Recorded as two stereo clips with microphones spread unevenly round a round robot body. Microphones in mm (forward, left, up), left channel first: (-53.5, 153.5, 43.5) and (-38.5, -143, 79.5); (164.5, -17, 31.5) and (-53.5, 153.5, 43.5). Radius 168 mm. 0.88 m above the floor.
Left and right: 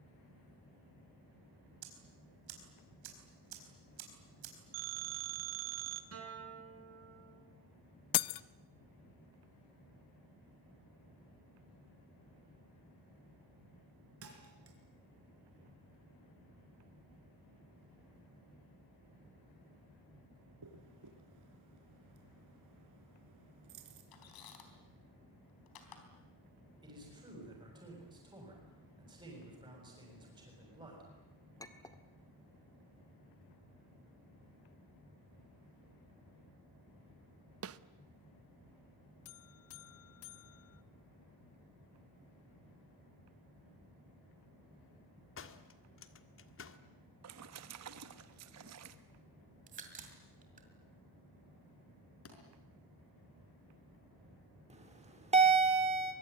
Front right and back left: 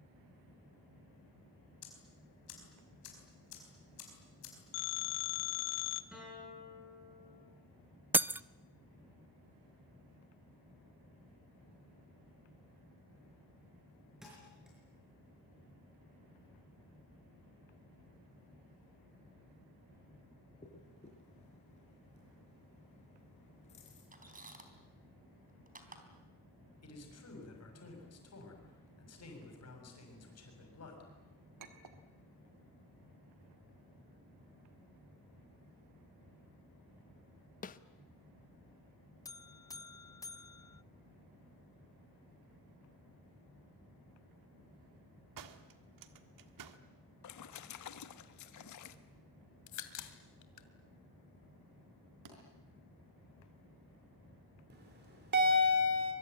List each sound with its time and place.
1.8 s ticking: 85° right, 4.5 m
4.7 s a phone ringing: 35° right, 1.2 m
6.1 s a guitar: 130° right, 6 m
8.1 s breaking glass: 60° left, 0.5 m
14.2 s a thud: 130° right, 5.5 m
20.6 s a dropped coin: 110° right, 3.5 m
24.1 s a squeak: 80° left, 4 m
26.8 s a man speaking: 10° right, 7.5 m
31.6 s a clink: 170° left, 1.8 m
37.6 s a snare drum: 75° right, 0.8 m
39.2 s a buzzer: 40° left, 0.5 m
45.4 s a door slam: 140° left, 1.6 m
47.2 s a splash: 45° right, 1.4 m
49.7 s a crack: 20° right, 2 m
52.2 s a thud: 135° left, 5 m
54.7 s a bell: 155° right, 3 m